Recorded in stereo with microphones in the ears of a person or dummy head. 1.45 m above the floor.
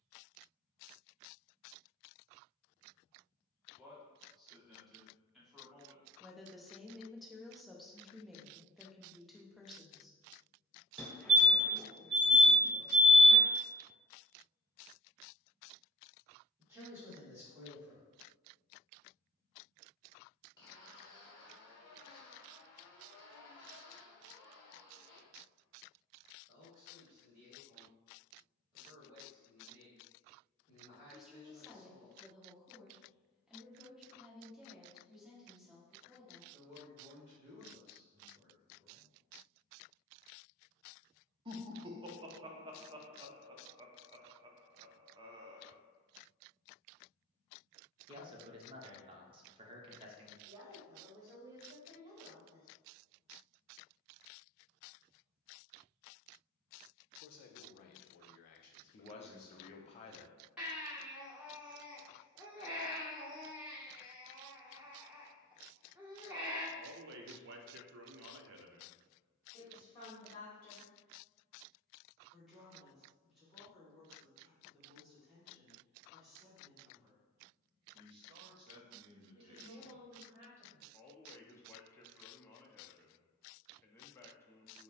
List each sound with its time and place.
3.8 s a man speaking: centre (ahead or behind), 1.4 m
6.2 s a woman speaking: 5° right (ahead or behind), 0.7 m
11.0 s a fire alarm: 5° right (ahead or behind), 1.8 m
16.6 s a man speaking: 15° right (ahead or behind), 1.3 m
20.6 s a zipper: 20° left (ahead or behind), 1.2 m
26.5 s a man speaking: 15° right (ahead or behind), 1.6 m
31.1 s a woman speaking: 5° right (ahead or behind), 1.3 m
36.5 s a man speaking: 15° right (ahead or behind), 1.9 m
41.5 s laughter: 25° right (ahead or behind), 0.6 m
48.1 s a man speaking: 30° right (ahead or behind), 0.8 m
50.5 s a woman speaking: 20° right (ahead or behind), 1.5 m
57.2 s a man speaking: 50° left (ahead or behind), 0.7 m
58.9 s a man speaking: 30° left (ahead or behind), 0.6 m
60.6 s a baby crying: 5° right (ahead or behind), 1.6 m
66.8 s a man speaking: 65° right (ahead or behind), 0.6 m
69.5 s a woman speaking: 20° left (ahead or behind), 1.4 m
72.3 s a woman speaking: 5° right (ahead or behind), 1.9 m
77.9 s a man speaking: 30° right (ahead or behind), 1.2 m
79.3 s a woman speaking: 20° right (ahead or behind), 1.7 m
80.9 s a man speaking: 10° left (ahead or behind), 0.6 m